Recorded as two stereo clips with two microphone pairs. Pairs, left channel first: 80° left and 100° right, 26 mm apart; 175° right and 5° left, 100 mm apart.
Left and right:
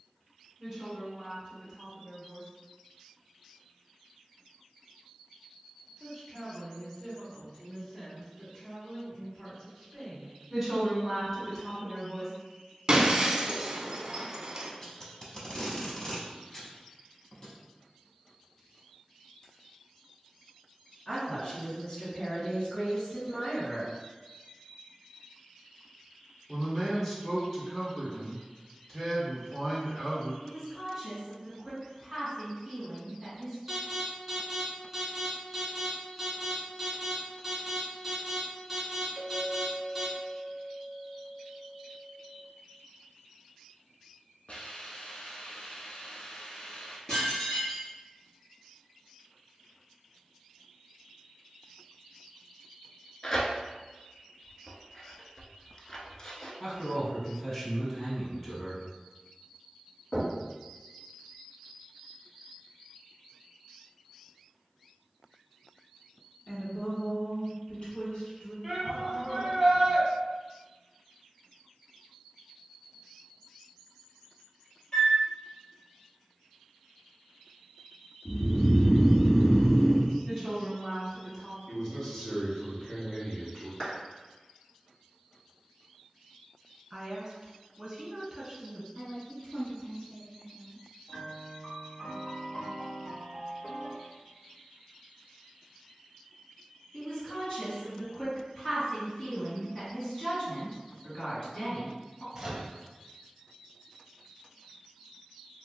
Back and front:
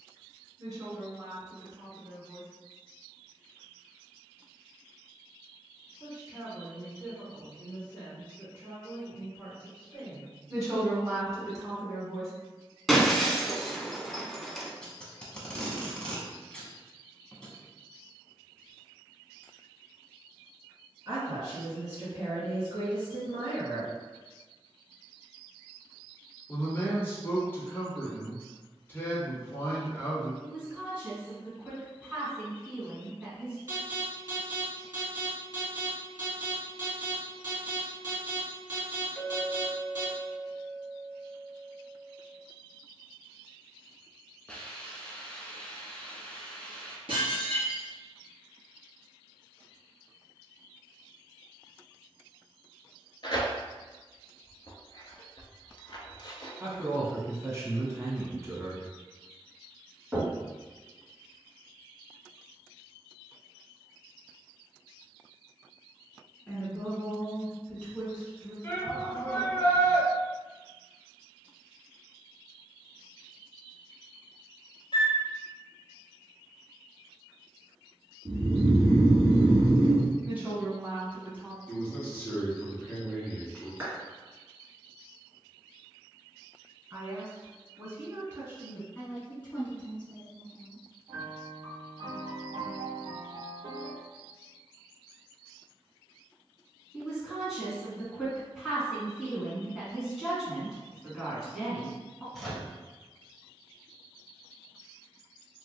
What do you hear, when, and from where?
0.6 s a woman speaking: straight ahead, 1.7 m
6.0 s a woman speaking: 45° left, 1.7 m
10.5 s a woman speaking: 5° right, 1.6 m
12.9 s breaking glass: 80° right, 0.5 m
14.8 s tape being pulled: 115° left, 0.7 m
21.1 s a woman speaking: 25° left, 1.7 m
26.5 s a man speaking: 135° left, 1.3 m
30.4 s a woman speaking: 40° right, 1.3 m
33.7 s an alarm: 30° right, 1.8 m
39.2 s a clink: 90° left, 0.7 m
44.5 s a hiss: 105° left, 0.7 m
47.1 s dishes clattering: 25° left, 1.7 m
53.2 s tearing paper: 145° left, 0.6 m
56.6 s a man speaking: 5° left, 1.1 m
60.1 s knocking: 60° left, 1.6 m
66.5 s a woman speaking: 110° left, 1.6 m
68.6 s a shout: 140° right, 1.1 m
74.9 s a flute: 145° left, 0.8 m
78.2 s snoring: 25° left, 1.7 m
80.2 s a woman speaking: 15° left, 1.1 m
81.7 s a man speaking: 120° left, 1.4 m
83.8 s a clap: 65° left, 1.8 m
86.9 s a woman speaking: 40° right, 1.5 m
89.0 s a woman speaking: 110° left, 1.8 m
91.1 s a piano: 20° left, 1.7 m
96.9 s a woman speaking: 85° left, 1.6 m
102.3 s a microwave: 80° right, 0.9 m